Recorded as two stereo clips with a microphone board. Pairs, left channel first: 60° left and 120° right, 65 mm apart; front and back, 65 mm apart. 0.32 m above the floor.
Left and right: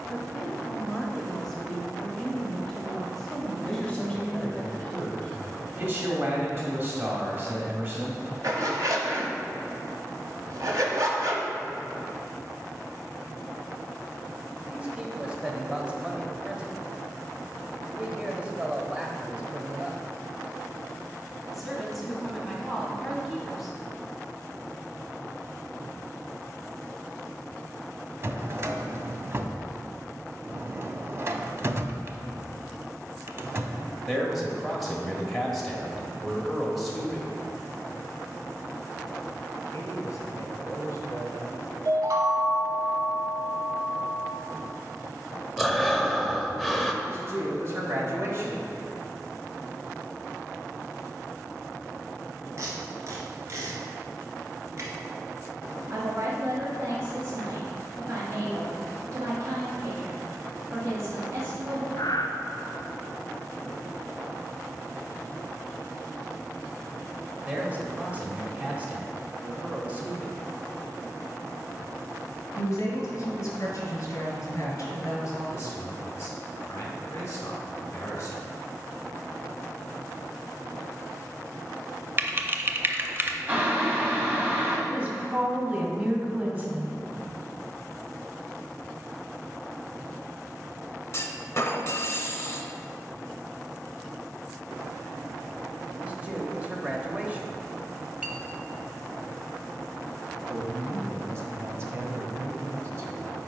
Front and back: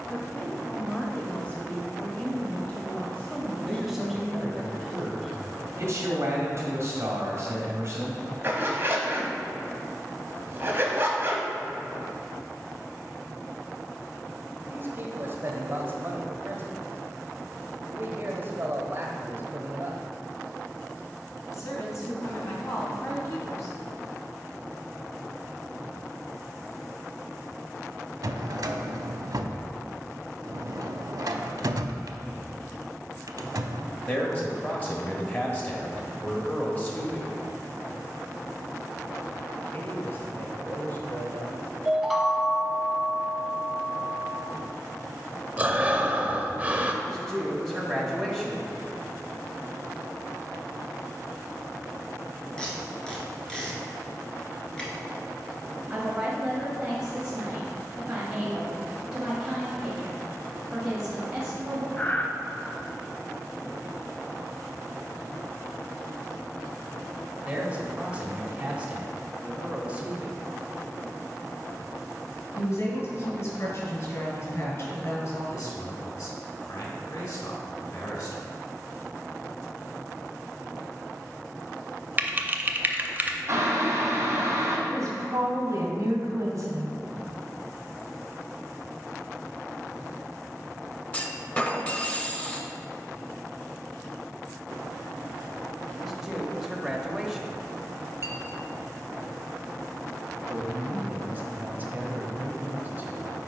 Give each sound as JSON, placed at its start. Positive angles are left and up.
{"t": 0.1, "sound": "a woman speaking", "azimuth_deg": -20, "distance_m": 0.9}
{"t": 3.6, "sound": "a man speaking", "azimuth_deg": 95, "distance_m": 1.5}
{"t": 5.8, "sound": "a man speaking", "azimuth_deg": -160, "distance_m": 2.0}
{"t": 8.4, "sound": "a zipper", "azimuth_deg": -130, "distance_m": 1.1}
{"t": 14.7, "sound": "a man speaking", "azimuth_deg": 180, "distance_m": 1.1}
{"t": 21.5, "sound": "a woman speaking", "azimuth_deg": -30, "distance_m": 1.9}
{"t": 28.2, "sound": "a drawer", "azimuth_deg": -170, "distance_m": 0.5}
{"t": 34.1, "sound": "a man speaking", "azimuth_deg": -25, "distance_m": 1.5}
{"t": 39.6, "sound": "a man speaking", "azimuth_deg": 35, "distance_m": 1.8}
{"t": 41.9, "sound": "a chime", "azimuth_deg": -95, "distance_m": 0.8}
{"t": 45.6, "sound": "breathing", "azimuth_deg": 155, "distance_m": 0.7}
{"t": 47.0, "sound": "a man speaking", "azimuth_deg": -85, "distance_m": 1.7}
{"t": 52.6, "sound": "tape being pulled", "azimuth_deg": -80, "distance_m": 1.7}
{"t": 55.9, "sound": "a woman speaking", "azimuth_deg": -105, "distance_m": 1.4}
{"t": 62.0, "sound": "breathing", "azimuth_deg": 60, "distance_m": 0.8}
{"t": 67.5, "sound": "a man speaking", "azimuth_deg": -140, "distance_m": 1.2}
{"t": 72.6, "sound": "a woman speaking", "azimuth_deg": 35, "distance_m": 2.5}
{"t": 75.5, "sound": "a man speaking", "azimuth_deg": 15, "distance_m": 2.5}
{"t": 82.2, "sound": "typing on a keyboard", "azimuth_deg": -140, "distance_m": 0.6}
{"t": 83.5, "sound": "boiling", "azimuth_deg": -170, "distance_m": 1.9}
{"t": 84.9, "sound": "a woman speaking", "azimuth_deg": -165, "distance_m": 2.0}
{"t": 91.1, "sound": "a clunk", "azimuth_deg": 55, "distance_m": 0.7}
{"t": 96.0, "sound": "a man speaking", "azimuth_deg": -100, "distance_m": 0.9}
{"t": 98.2, "sound": "a clink", "azimuth_deg": 170, "distance_m": 0.8}
{"t": 100.4, "sound": "a man speaking", "azimuth_deg": -130, "distance_m": 1.2}